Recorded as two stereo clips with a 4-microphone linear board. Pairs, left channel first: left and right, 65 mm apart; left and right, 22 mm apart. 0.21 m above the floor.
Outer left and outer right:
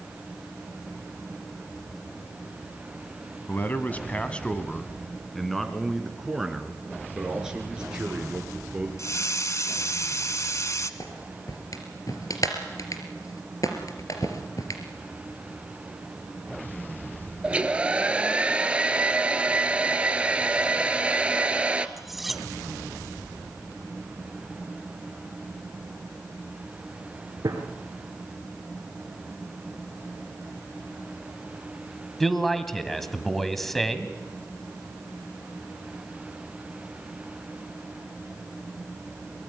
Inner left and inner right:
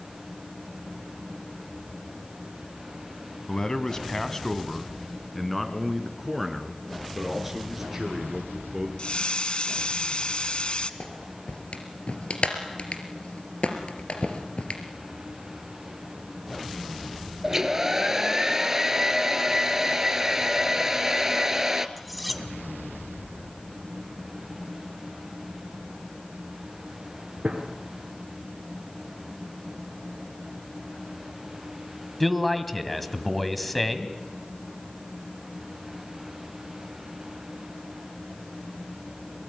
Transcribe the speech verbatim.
The letter was passed over, and not only the coroner, but also his jury looked at both. Delighted, as the boys say.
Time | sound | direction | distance
3.5 | a man speaking | 30° left (ahead or behind) | 1.5 m
9.0 | a hiss | 50° left (ahead or behind) | 1.1 m
11.0 | a clap | 60° left (ahead or behind) | 3 m
17.4 | a hair dryer | 15° right (ahead or behind) | 1.0 m
22.0 | cutlery clinking | 5° right (ahead or behind) | 0.9 m
27.4 | a gunshot | 65° right (ahead or behind) | 3 m
32.2 | a man speaking | centre (ahead or behind) | 1.4 m